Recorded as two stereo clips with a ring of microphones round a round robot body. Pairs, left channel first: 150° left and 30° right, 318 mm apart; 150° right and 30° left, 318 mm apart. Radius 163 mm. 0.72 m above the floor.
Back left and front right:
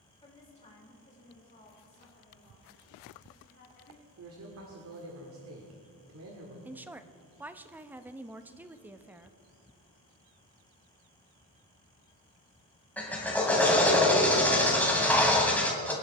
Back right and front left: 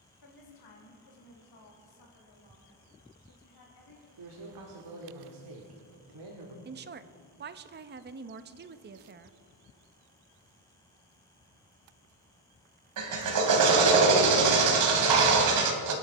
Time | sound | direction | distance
0.2 | a woman speaking | 135° right | 3 m
4.2 | a man speaking | 15° left | 1.8 m
6.7 | a woman speaking | 50° left | 0.6 m
13.0 | a drill | 65° left | 1.9 m